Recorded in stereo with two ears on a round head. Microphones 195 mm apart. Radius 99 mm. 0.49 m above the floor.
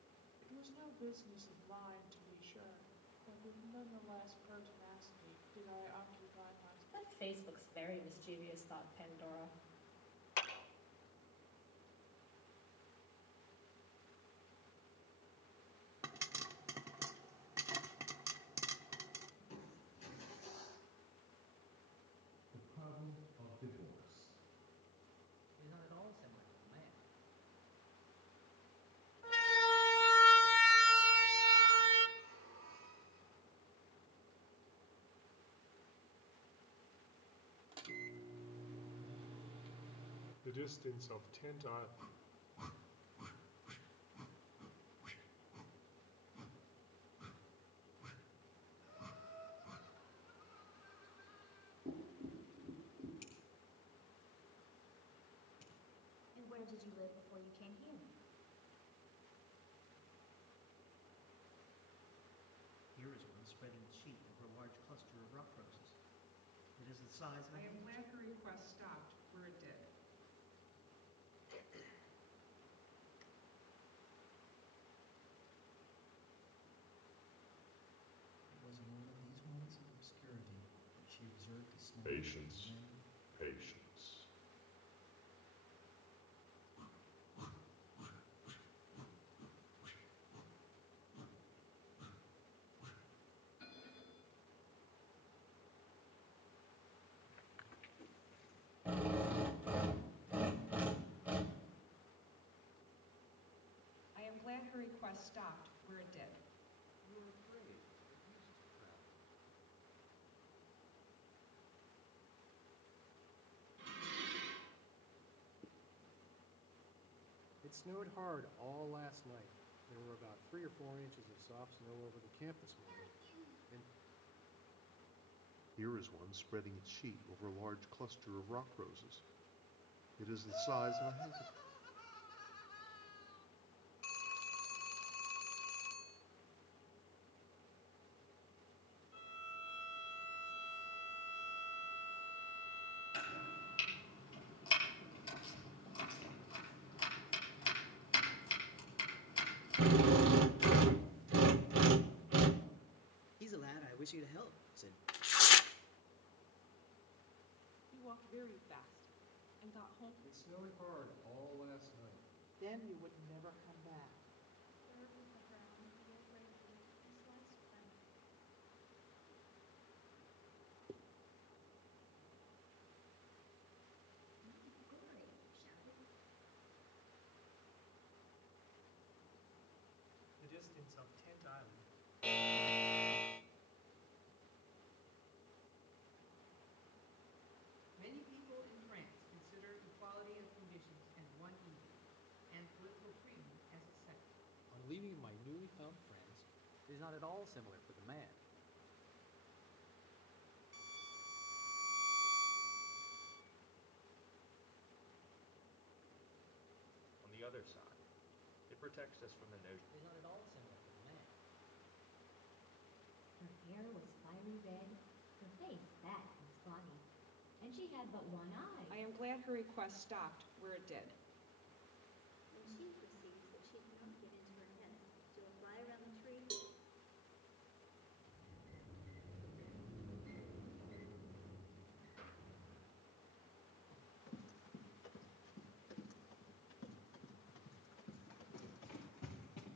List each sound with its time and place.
0.4 s a woman speaking: 25° right (ahead or behind), 3 m
6.9 s a woman speaking: 10° left (ahead or behind), 3.5 m
10.4 s a clap: 60° left (ahead or behind), 4 m
16.0 s a pop: 15° right (ahead or behind), 0.6 m
19.4 s crushing: 30° left (ahead or behind), 7 m
22.5 s a man speaking: 20° right (ahead or behind), 7.5 m
25.6 s a man speaking: 60° right (ahead or behind), 1.7 m
29.2 s a siren: 25° left (ahead or behind), 3 m; by 32.1 s 30° right (ahead or behind), 1.8 m
32.2 s a squeak: 60° right (ahead or behind), 3.5 m
37.7 s a microwave: 25° right (ahead or behind), 0.7 m
40.4 s a man speaking: 25° left (ahead or behind), 1.3 m
42.0 s a whoosh: 5° left (ahead or behind), 2.5 m
48.8 s laughter: 70° left (ahead or behind), 9 m
51.9 s tapping: 20° right (ahead or behind), 7.5 m
53.2 s a finger snap: 80° left, 9 m
56.4 s a woman speaking: 75° left (ahead or behind), 5.5 m
63.0 s a man speaking: 75° left (ahead or behind), 5.5 m
67.5 s a woman speaking: 55° right (ahead or behind), 7 m
71.5 s throat clearing: 65° left (ahead or behind), 2 m
78.5 s a man speaking: 45° left (ahead or behind), 3.5 m
82.0 s a man speaking: 25° left (ahead or behind), 1.5 m
86.8 s a whoosh: 65° left (ahead or behind), 3.5 m
93.6 s a bell: 65° left (ahead or behind), 8 m
97.3 s footsteps: 30° left (ahead or behind), 3 m; by 98.7 s 55° left (ahead or behind), 2 m
98.8 s a drill: 10° right (ahead or behind), 2 m
104.2 s a woman speaking: 35° left (ahead or behind), 3.5 m
107.0 s a man speaking: 55° left (ahead or behind), 4 m
113.8 s dishes clattering: 55° right (ahead or behind), 2.5 m
115.6 s a zipper: 5° left (ahead or behind), 2 m
117.6 s a man speaking: 10° right (ahead or behind), 0.9 m
122.8 s a child speaking: 40° right (ahead or behind), 2.5 m
125.8 s a man speaking: 20° right (ahead or behind), 0.7 m
130.5 s laughter: 25° left (ahead or behind), 2 m
134.0 s a phone ringing: 50° left (ahead or behind), 1.2 m
139.1 s a violin: 60° left (ahead or behind), 4.5 m
143.1 s chopping: 25° left (ahead or behind), 5 m
149.8 s a drill: 60° right (ahead or behind), 0.8 m
153.4 s a man speaking: 45° left (ahead or behind), 1.0 m
155.1 s tearing paper: 60° left (ahead or behind), 0.5 m
157.9 s a woman speaking: 25° left (ahead or behind), 1.0 m
160.2 s a man speaking: 15° left (ahead or behind), 4.5 m
162.6 s a woman speaking: 30° right (ahead or behind), 1.2 m
164.9 s a woman speaking: 50° left (ahead or behind), 6 m
170.9 s a zipper: 20° right (ahead or behind), 0.8 m
174.4 s a woman speaking: 50° right (ahead or behind), 8 m
180.4 s a man speaking: 70° left (ahead or behind), 2.5 m
182.2 s a buzzer: 5° left (ahead or behind), 0.6 m
188.0 s a man speaking: 30° right (ahead or behind), 5 m
194.7 s a man speaking: 25° left (ahead or behind), 0.7 m
196.9 s a man speaking: 15° right (ahead or behind), 0.8 m
200.7 s a violin: 15° right (ahead or behind), 1.1 m
207.2 s a man speaking: 10° left (ahead or behind), 1.5 m
209.9 s a man speaking: 30° right (ahead or behind), 2.5 m
213.4 s a woman speaking: 50° left (ahead or behind), 2.5 m
218.9 s a woman speaking: 30° right (ahead or behind), 1.4 m
222.5 s a woman speaking: 60° left (ahead or behind), 6.5 m
226.5 s a cowbell: 25° right (ahead or behind), 1.7 m
228.3 s a sliding door: 5° left (ahead or behind), 8 m
233.9 s running footsteps: 55° left (ahead or behind), 4 m; by 239.0 s 75° left (ahead or behind), 7 m
238.1 s running footsteps: 85° left, 8 m; by 239.7 s 75° left (ahead or behind), 8 m